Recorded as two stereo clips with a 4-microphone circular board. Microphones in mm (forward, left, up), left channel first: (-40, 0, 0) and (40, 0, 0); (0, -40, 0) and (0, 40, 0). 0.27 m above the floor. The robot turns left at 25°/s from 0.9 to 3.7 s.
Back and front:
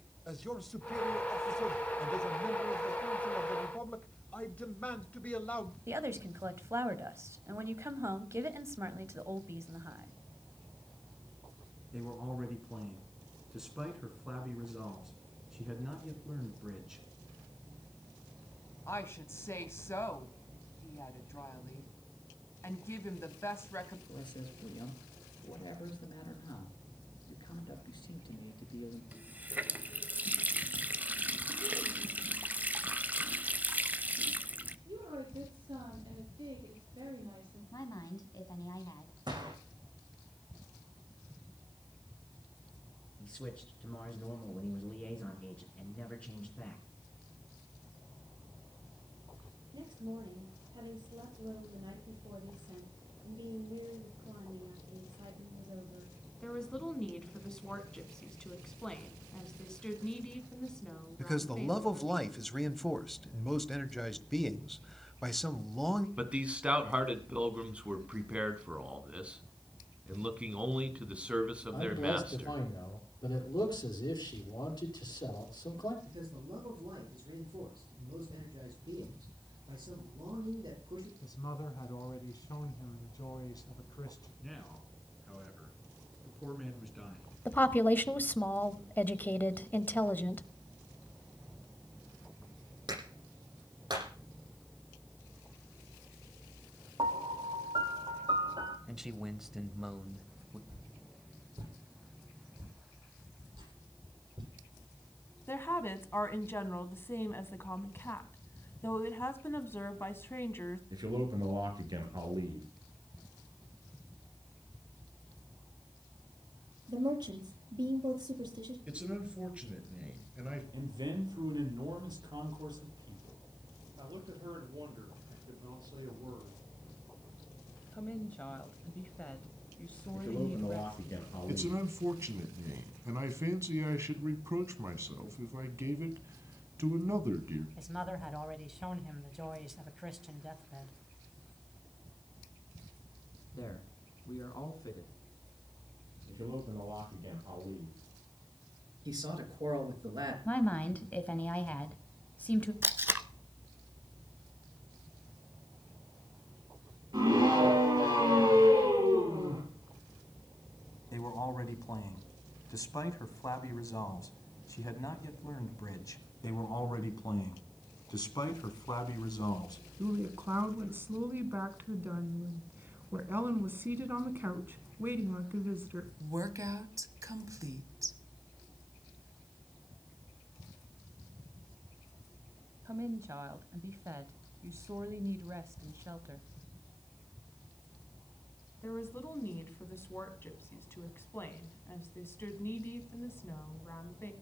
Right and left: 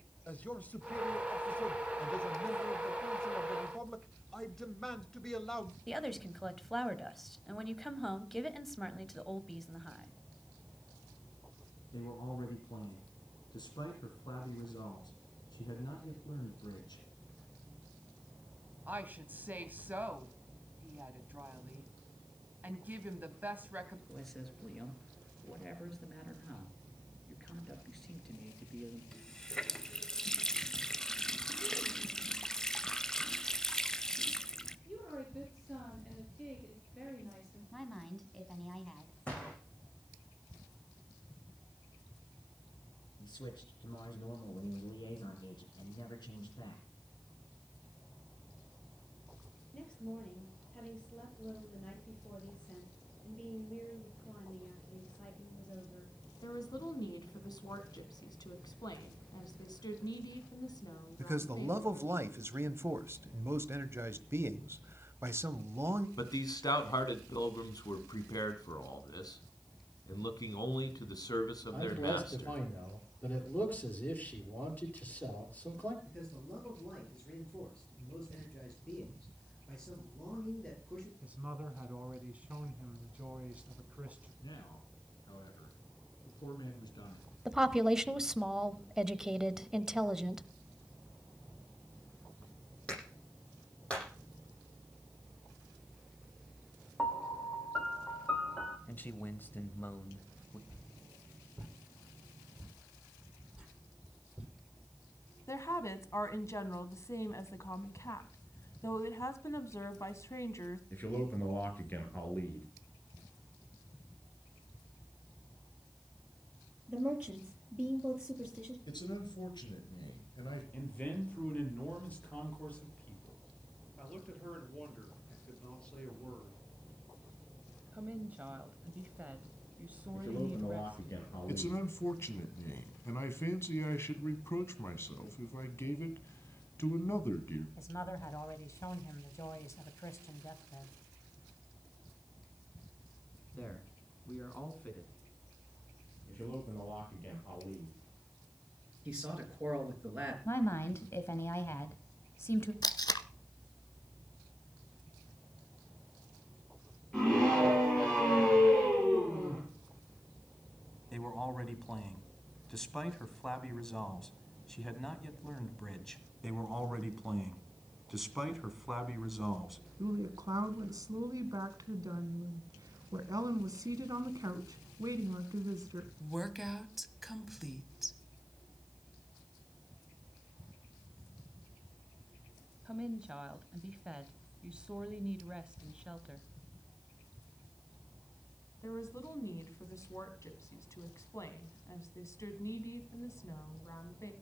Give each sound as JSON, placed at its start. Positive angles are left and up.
{"t": 0.3, "sound": "a man speaking", "azimuth_deg": -95, "distance_m": 1.0}
{"t": 5.9, "sound": "a woman speaking", "azimuth_deg": -5, "distance_m": 1.3}
{"t": 11.9, "sound": "a man speaking", "azimuth_deg": -80, "distance_m": 3.0}
{"t": 18.9, "sound": "a woman speaking", "azimuth_deg": 145, "distance_m": 1.6}
{"t": 24.1, "sound": "a man speaking", "azimuth_deg": -175, "distance_m": 4.0}
{"t": 29.1, "sound": "a running tap", "azimuth_deg": -20, "distance_m": 0.6}
{"t": 34.9, "sound": "a woman speaking", "azimuth_deg": 0, "distance_m": 4.5}
{"t": 37.7, "sound": "a woman speaking", "azimuth_deg": -175, "distance_m": 2.0}
{"t": 39.3, "sound": "a gunshot", "azimuth_deg": -15, "distance_m": 9.5}
{"t": 43.2, "sound": "a man speaking", "azimuth_deg": -110, "distance_m": 3.5}
{"t": 49.7, "sound": "a woman speaking", "azimuth_deg": -15, "distance_m": 5.0}
{"t": 56.4, "sound": "a woman speaking", "azimuth_deg": -100, "distance_m": 3.0}
{"t": 61.2, "sound": "a man speaking", "azimuth_deg": 95, "distance_m": 1.1}
{"t": 66.2, "sound": "a man speaking", "azimuth_deg": -70, "distance_m": 2.0}
{"t": 71.7, "sound": "a man speaking", "azimuth_deg": -160, "distance_m": 4.5}
{"t": 76.0, "sound": "a man speaking", "azimuth_deg": -10, "distance_m": 6.0}
{"t": 81.2, "sound": "a man speaking", "azimuth_deg": 160, "distance_m": 2.0}
{"t": 84.4, "sound": "a man speaking", "azimuth_deg": -90, "distance_m": 3.5}
{"t": 87.5, "sound": "a woman speaking", "azimuth_deg": 165, "distance_m": 1.0}
{"t": 92.9, "sound": "a clap", "azimuth_deg": -15, "distance_m": 10.0}
{"t": 97.0, "sound": "a piano", "azimuth_deg": -10, "distance_m": 1.1}
{"t": 98.9, "sound": "a man speaking", "azimuth_deg": -75, "distance_m": 1.1}
{"t": 100.7, "sound": "a whoosh", "azimuth_deg": 10, "distance_m": 8.5}
{"t": 105.5, "sound": "a woman speaking", "azimuth_deg": -130, "distance_m": 1.6}
{"t": 110.9, "sound": "a man speaking", "azimuth_deg": -25, "distance_m": 4.5}
{"t": 116.9, "sound": "a woman speaking", "azimuth_deg": 10, "distance_m": 6.0}
{"t": 118.9, "sound": "a man speaking", "azimuth_deg": -75, "distance_m": 4.0}
{"t": 120.7, "sound": "a man speaking", "azimuth_deg": -20, "distance_m": 6.0}
{"t": 124.0, "sound": "a man speaking", "azimuth_deg": -10, "distance_m": 5.5}
{"t": 127.9, "sound": "a woman speaking", "azimuth_deg": 135, "distance_m": 1.2}
{"t": 130.1, "sound": "a man speaking", "azimuth_deg": -130, "distance_m": 3.0}
{"t": 131.5, "sound": "a man speaking", "azimuth_deg": -40, "distance_m": 1.7}
{"t": 137.8, "sound": "a man speaking", "azimuth_deg": -80, "distance_m": 1.7}
{"t": 143.6, "sound": "a man speaking", "azimuth_deg": -155, "distance_m": 3.0}
{"t": 146.3, "sound": "a man speaking", "azimuth_deg": -15, "distance_m": 7.0}
{"t": 149.1, "sound": "a man speaking", "azimuth_deg": 15, "distance_m": 4.5}
{"t": 150.4, "sound": "a woman speaking", "azimuth_deg": -120, "distance_m": 1.4}
{"t": 152.8, "sound": "tape being pulled", "azimuth_deg": -60, "distance_m": 0.9}
{"t": 157.1, "sound": "a scream", "azimuth_deg": -10, "distance_m": 6.5}
{"t": 161.1, "sound": "a man speaking", "azimuth_deg": -170, "distance_m": 2.0}
{"t": 166.4, "sound": "a man speaking", "azimuth_deg": 175, "distance_m": 2.0}
{"t": 170.0, "sound": "a woman speaking", "azimuth_deg": 60, "distance_m": 2.0}
{"t": 176.2, "sound": "a woman speaking", "azimuth_deg": 5, "distance_m": 1.4}
{"t": 182.8, "sound": "a woman speaking", "azimuth_deg": 20, "distance_m": 1.1}
{"t": 188.8, "sound": "a woman speaking", "azimuth_deg": -130, "distance_m": 2.5}